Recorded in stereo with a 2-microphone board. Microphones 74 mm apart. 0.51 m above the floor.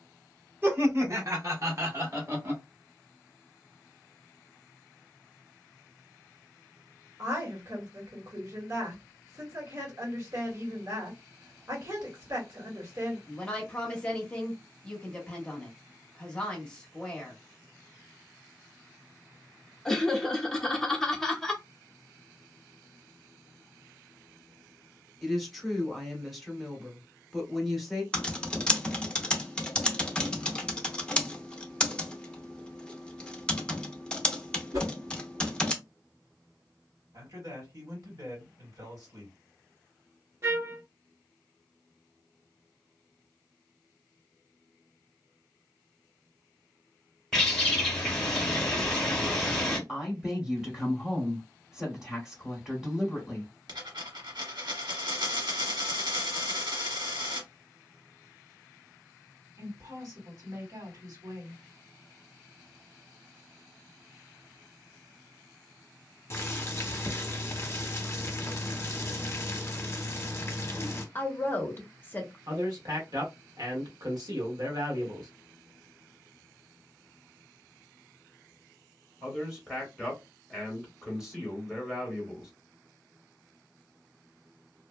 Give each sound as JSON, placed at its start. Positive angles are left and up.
{"t": 0.6, "sound": "laughter", "side_deg": -30, "distance_m": 1.0}
{"t": 7.2, "sound": "a woman speaking", "side_deg": -40, "distance_m": 1.7}
{"t": 13.3, "sound": "a woman speaking", "side_deg": 15, "distance_m": 1.1}
{"t": 19.9, "sound": "laughter", "side_deg": 5, "distance_m": 0.8}
{"t": 25.2, "sound": "a woman speaking", "side_deg": 0, "distance_m": 1.0}
{"t": 28.1, "sound": "typing on a keyboard", "side_deg": 15, "distance_m": 0.6}
{"t": 34.7, "sound": "a whoosh", "side_deg": -50, "distance_m": 1.3}
{"t": 37.1, "sound": "a man speaking", "side_deg": -50, "distance_m": 1.8}
{"t": 40.4, "sound": "a trumpet", "side_deg": -35, "distance_m": 1.3}
{"t": 47.3, "sound": "a bird", "side_deg": 5, "distance_m": 1.2}
{"t": 49.9, "sound": "a woman speaking", "side_deg": -10, "distance_m": 1.1}
{"t": 53.7, "sound": "a dropped coin", "side_deg": -90, "distance_m": 1.4}
{"t": 59.6, "sound": "a woman speaking", "side_deg": -45, "distance_m": 1.7}
{"t": 66.3, "sound": "boiling", "side_deg": 35, "distance_m": 0.8}
{"t": 71.2, "sound": "a woman speaking", "side_deg": 25, "distance_m": 0.8}
{"t": 72.5, "sound": "a man speaking", "side_deg": -55, "distance_m": 1.1}
{"t": 79.2, "sound": "a man speaking", "side_deg": -5, "distance_m": 1.3}